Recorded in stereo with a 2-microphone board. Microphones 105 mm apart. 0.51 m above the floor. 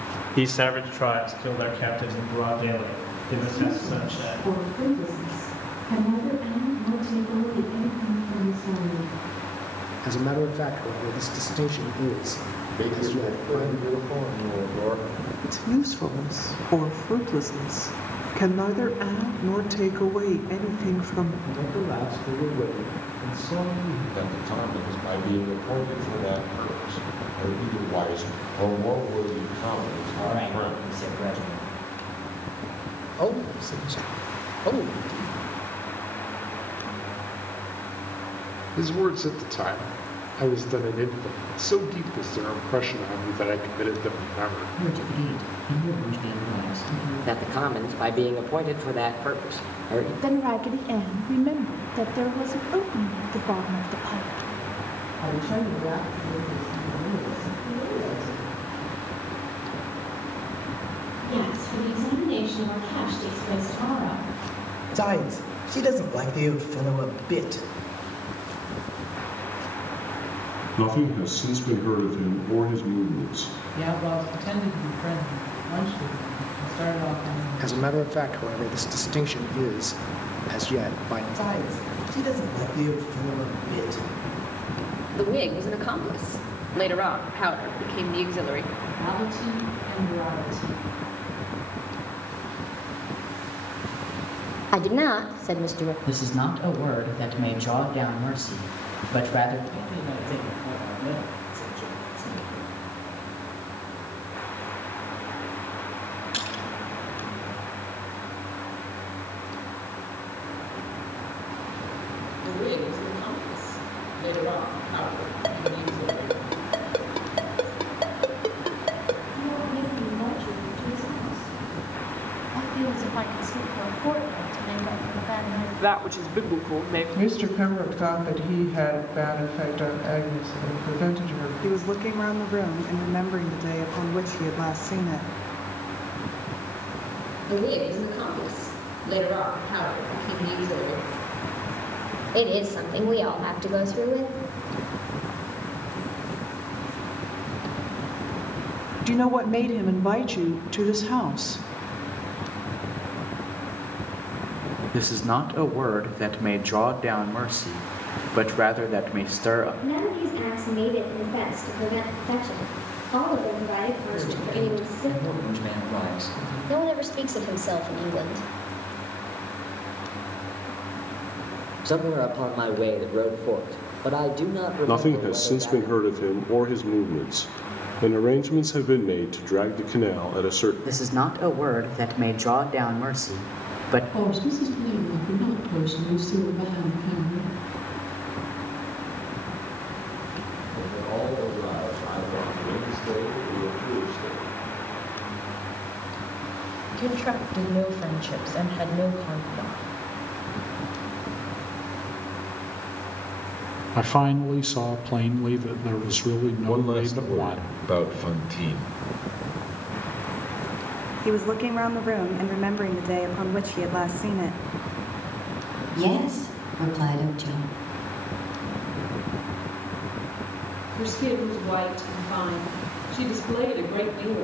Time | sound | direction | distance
0.4 | a man speaking | 5° right (ahead or behind) | 0.8 m
3.3 | a woman speaking | centre (ahead or behind) | 4.5 m
10.0 | a man speaking | 35° left (ahead or behind) | 1.1 m
12.8 | a man speaking | 40° right (ahead or behind) | 1.7 m
15.4 | a woman speaking | 25° left (ahead or behind) | 0.9 m
21.4 | a man speaking | 25° left (ahead or behind) | 1.6 m
24.1 | a man speaking | 45° left (ahead or behind) | 3 m
30.1 | a man speaking | 5° right (ahead or behind) | 5.5 m
33.2 | a man speaking | 50° left (ahead or behind) | 1.5 m
38.8 | a man speaking | 5° left (ahead or behind) | 1.3 m
44.8 | a man speaking | 75° left (ahead or behind) | 4.5 m
47.3 | a man speaking | 20° right (ahead or behind) | 1.2 m
50.2 | a woman speaking | 25° right (ahead or behind) | 0.9 m
55.2 | a woman speaking | centre (ahead or behind) | 3 m
61.2 | a woman speaking | 55° left (ahead or behind) | 5.5 m
65.0 | a man speaking | 35° left (ahead or behind) | 1.8 m
70.8 | a man speaking | 80° left | 4 m
73.8 | a woman speaking | 10° left (ahead or behind) | 3 m
77.6 | a man speaking | centre (ahead or behind) | 0.8 m
81.3 | a man speaking | 35° left (ahead or behind) | 3.5 m
85.2 | a woman speaking | 10° left (ahead or behind) | 1.3 m
89.0 | a woman speaking | 40° right (ahead or behind) | 5 m
94.7 | a woman speaking | 25° left (ahead or behind) | 0.7 m
96.1 | a man speaking | 60° left (ahead or behind) | 3 m
99.7 | a man speaking | 20° left (ahead or behind) | 6.5 m
106.3 | crushing | 75° left (ahead or behind) | 3 m
112.4 | a woman speaking | 70° left (ahead or behind) | 6 m
115.4 | a ringtone | 55° right (ahead or behind) | 1.0 m
119.3 | a woman speaking | 60° left (ahead or behind) | 8.5 m
122.5 | a woman speaking | 35° left (ahead or behind) | 2.5 m
125.8 | a woman speaking | 25° right (ahead or behind) | 0.9 m
127.2 | a woman speaking | 10° right (ahead or behind) | 3 m
131.6 | a woman speaking | 20° left (ahead or behind) | 1.1 m
137.5 | a woman speaking | 40° right (ahead or behind) | 5.5 m
142.3 | a woman speaking | 40° right (ahead or behind) | 1.7 m
149.1 | a woman speaking | 5° left (ahead or behind) | 1.0 m
154.9 | a man speaking | 20° right (ahead or behind) | 0.9 m
159.8 | a woman speaking | 55° left (ahead or behind) | 8.5 m
164.1 | a man speaking | 55° left (ahead or behind) | 2.5 m
166.7 | a woman speaking | 60° right (ahead or behind) | 1.6 m
171.8 | a man speaking | 55° right (ahead or behind) | 1.2 m
174.9 | a man speaking | 35° left (ahead or behind) | 0.8 m
180.8 | a man speaking | 30° right (ahead or behind) | 1.0 m
184.1 | a woman speaking | 60° left (ahead or behind) | 5 m
190.7 | a man speaking | 35° left (ahead or behind) | 5 m
197.0 | a woman speaking | 10° left (ahead or behind) | 2.0 m
203.9 | a man speaking | 5° left (ahead or behind) | 0.9 m
206.7 | a man speaking | 5° left (ahead or behind) | 1.5 m
211.2 | a woman speaking | 15° right (ahead or behind) | 0.7 m
215.9 | a woman speaking | 35° right (ahead or behind) | 3.5 m
221.0 | a woman speaking | 70° left (ahead or behind) | 4.5 m